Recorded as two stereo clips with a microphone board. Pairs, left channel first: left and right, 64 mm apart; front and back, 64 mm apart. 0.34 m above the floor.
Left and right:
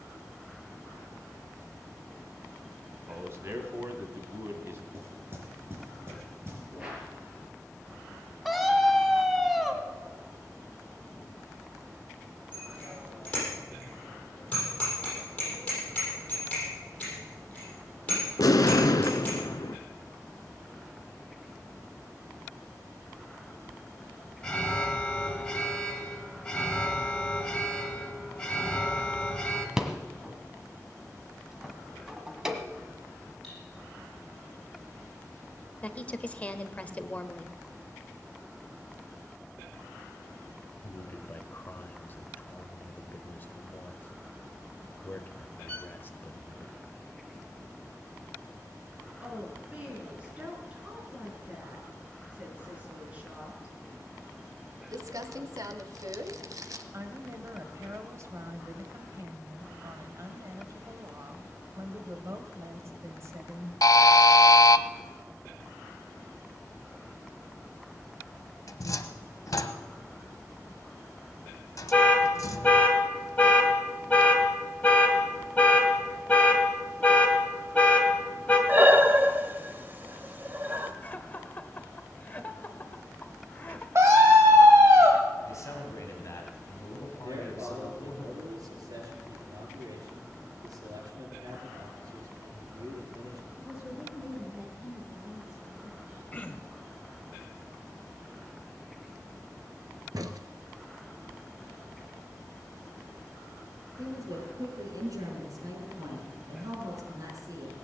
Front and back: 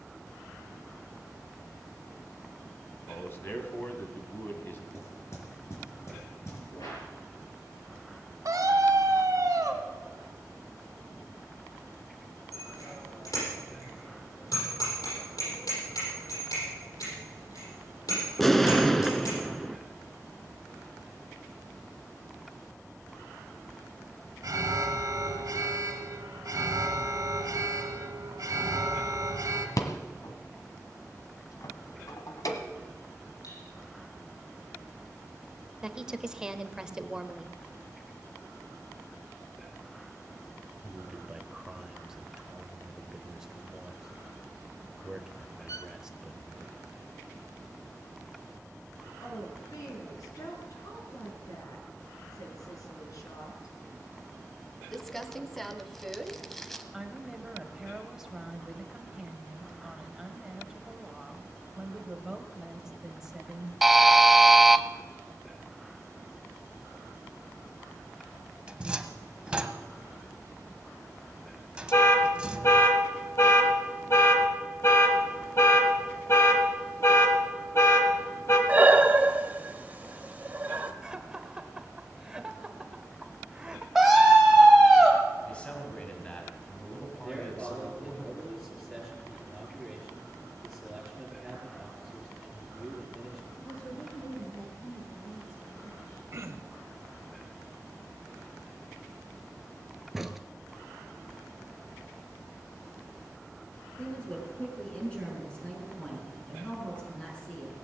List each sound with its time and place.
2.9 s a man speaking: 50° right, 2 m
4.9 s knocking: 40° right, 3.5 m
6.7 s a whoosh: 15° right, 5.5 m
8.4 s a scream: straight behind, 2 m
12.5 s a bicycle bell: 20° left, 8 m
18.4 s an explosion: 85° left, 0.7 m
24.4 s an alarm: 165° left, 1.7 m
29.8 s a rattle: 10° right, 1.4 m
33.4 s cutlery clinking: 5° left, 9.5 m
35.8 s a woman speaking: 120° left, 0.9 m
40.8 s a man speaking: 105° left, 0.9 m
45.7 s a violin: 25° left, 0.5 m
49.2 s a woman speaking: 25° right, 3.5 m
54.9 s crumpling: 85° right, 0.9 m
56.9 s a woman speaking: 100° right, 1.4 m
63.8 s a buzzer: 95° left, 0.6 m
68.7 s a cupboard door: 110° left, 1.1 m
71.9 s an alarm: 25° left, 2.5 m
78.7 s breathing: 130° right, 1.0 m
81.0 s laughter: 120° left, 1.0 m
84.0 s a scream: 95° right, 1.8 m
85.5 s a man speaking: 65° left, 2.5 m
87.2 s a man speaking: 85° right, 6.5 m
93.6 s a woman speaking: 15° right, 8 m
96.3 s throat clearing: 150° left, 0.9 m
100.1 s a crack: 95° right, 1.0 m
104.0 s a woman speaking: 70° right, 5 m